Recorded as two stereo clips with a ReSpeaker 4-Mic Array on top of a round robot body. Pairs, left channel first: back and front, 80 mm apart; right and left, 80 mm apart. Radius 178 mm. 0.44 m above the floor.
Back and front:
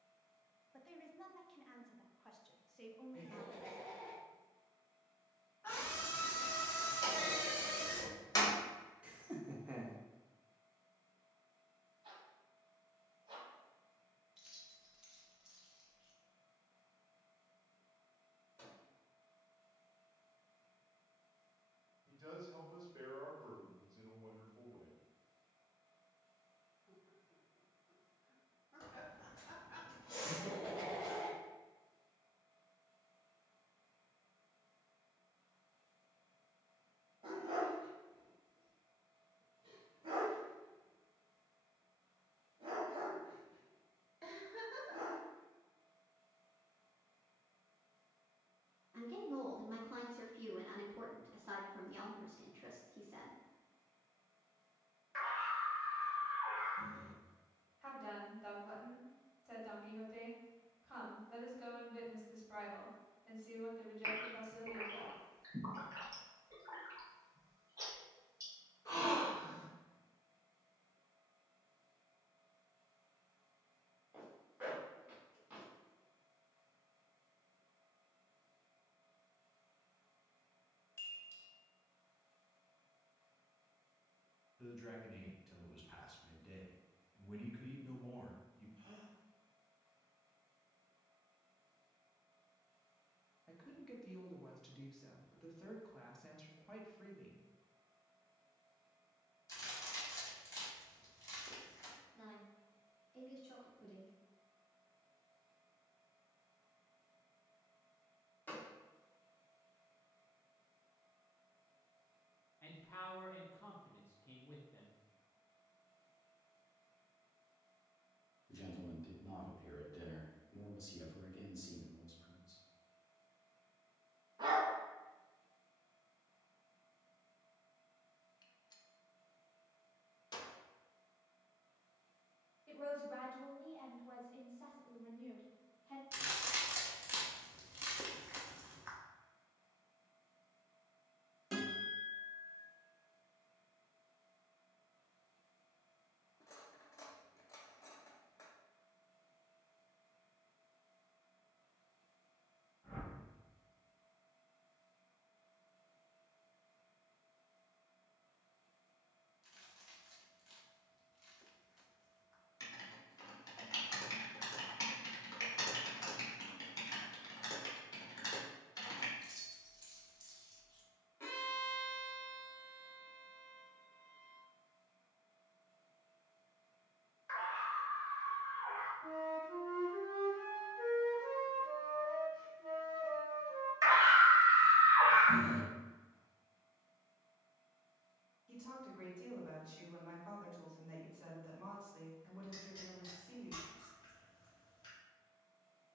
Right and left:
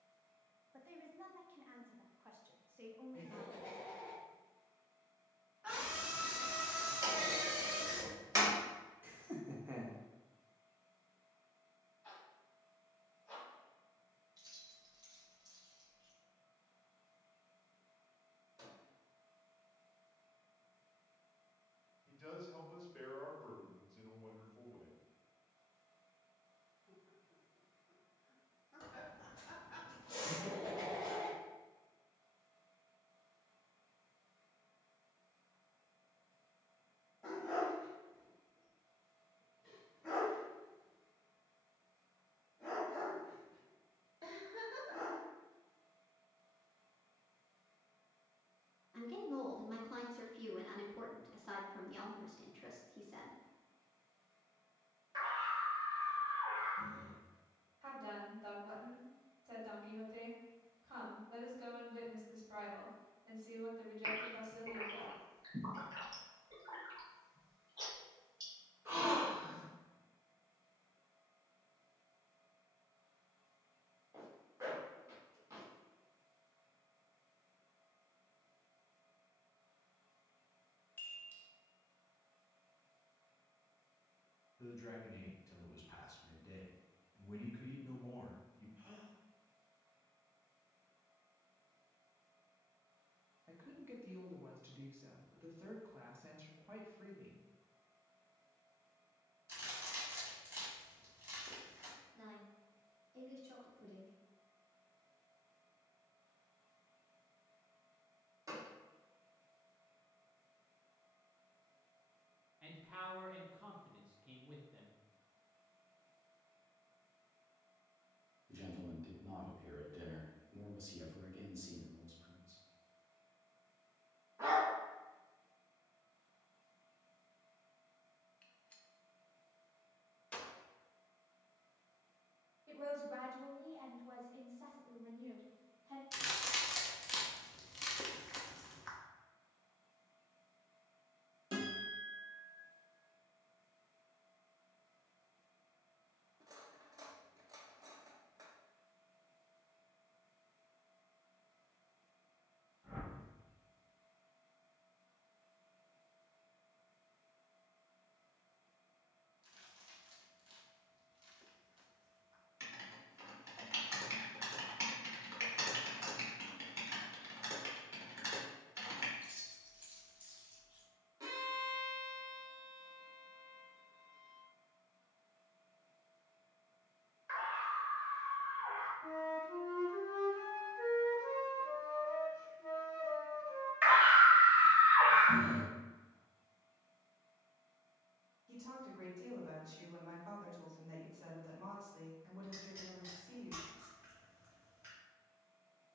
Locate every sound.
0.7 s a woman speaking: 100° left, 0.7 m
3.1 s laughter: 130° right, 1.1 m
5.6 s a scream: 150° left, 0.8 m
7.0 s a clunk: 140° left, 1.0 m
9.0 s laughter: 60° left, 0.8 m
12.0 s a zipper: 15° right, 1.1 m
14.4 s keys jangling: 80° left, 1.0 m
18.6 s a microwave: 120° left, 1.6 m
22.1 s a man speaking: 5° right, 1.2 m
26.9 s laughter: 15° right, 1.3 m
28.8 s a squeak: 125° right, 0.6 m
30.2 s laughter: 80° left, 1.9 m
37.2 s a dog barking: 5° right, 0.6 m
44.2 s a giggle: 95° left, 1.7 m
48.9 s a woman speaking: straight ahead, 1.0 m
55.1 s a scream: 95° left, 1.2 m
57.8 s a woman speaking: 85° left, 1.8 m
64.0 s a gasp: 50° left, 0.9 m
68.8 s a gasp: 140° left, 1.7 m
74.1 s a zipper: 65° left, 1.3 m
81.0 s a chime: 140° right, 0.7 m
84.6 s a man speaking: 90° right, 1.2 m
88.8 s a gasp: 20° left, 0.5 m
93.5 s a woman speaking: 100° left, 1.0 m
99.5 s a crack: 140° left, 1.6 m
102.1 s a woman speaking: 100° left, 1.5 m
108.5 s a gunshot: 120° left, 0.8 m
112.6 s a man speaking: 155° left, 0.8 m
118.5 s a man speaking: 140° left, 1.4 m
124.4 s a dog barking: 35° left, 0.5 m
128.4 s a gunshot: 165° right, 0.6 m
132.7 s a woman speaking: 120° left, 1.1 m
136.1 s a crack: 5° right, 0.9 m
141.5 s a guitar: 90° left, 0.7 m
146.4 s cutlery clinking: 130° left, 0.6 m
152.8 s a whoosh: 120° left, 1.4 m
159.4 s a crack: 85° left, 0.8 m
162.6 s writing: 140° left, 0.8 m
169.2 s keys jangling: 20° left, 1.2 m
171.2 s a violin: 125° left, 0.7 m
177.3 s a scream: 135° left, 1.3 m
179.0 s a flute: 30° right, 0.9 m
183.8 s a scream: 25° left, 1.2 m
188.5 s a woman speaking: 75° left, 1.9 m
192.5 s a pop: 150° left, 1.1 m